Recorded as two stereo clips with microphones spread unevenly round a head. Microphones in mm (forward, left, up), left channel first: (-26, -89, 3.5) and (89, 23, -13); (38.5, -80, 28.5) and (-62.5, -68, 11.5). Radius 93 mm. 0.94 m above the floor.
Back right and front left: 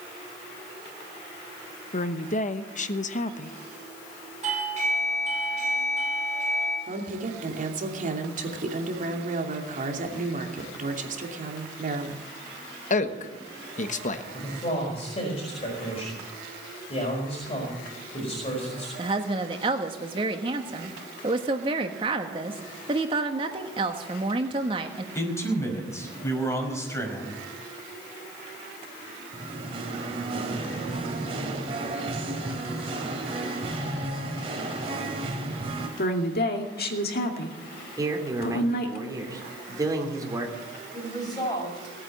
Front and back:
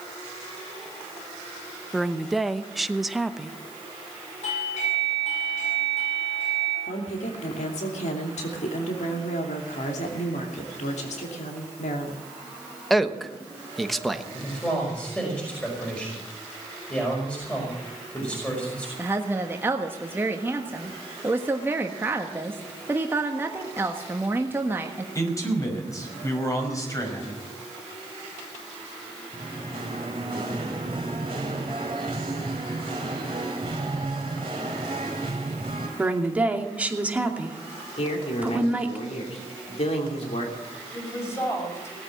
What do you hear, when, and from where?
1.9 s a woman speaking: 105° right, 0.9 m
4.4 s a doorbell: straight ahead, 5.5 m
6.9 s a woman speaking: 10° left, 3 m
12.9 s a man speaking: 100° right, 1.4 m
14.3 s a man speaking: 80° right, 5.5 m
19.0 s a woman speaking: 105° left, 1.2 m
25.1 s a man speaking: 65° right, 5.5 m
29.3 s singing: 105° left, 1.5 m
36.0 s a woman speaking: 110° right, 2.5 m
38.0 s a man speaking: 25° right, 3.5 m
40.9 s a woman speaking: 70° right, 7 m